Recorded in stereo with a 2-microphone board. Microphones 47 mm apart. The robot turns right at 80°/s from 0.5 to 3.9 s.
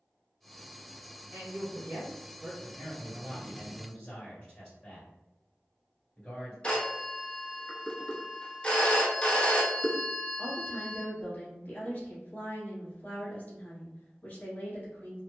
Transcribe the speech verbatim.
And you'll forget it? Burton apparently will not. He has no desire to test that. The guards... All the time they were building, the others came flying in with flour dust and honey, which they laid at the queen's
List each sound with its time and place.
1.3 s a man speaking: 130° right, 2.0 m; by 2.5 s 35° right, 2.0 m
2.6 s a man speaking: 20° left (ahead or behind), 1.7 m; by 6.5 s 15° left (ahead or behind), 1.7 m
6.6 s a phone ringing: 25° left (ahead or behind), 0.8 m
10.4 s a woman speaking: 35° left (ahead or behind), 1.4 m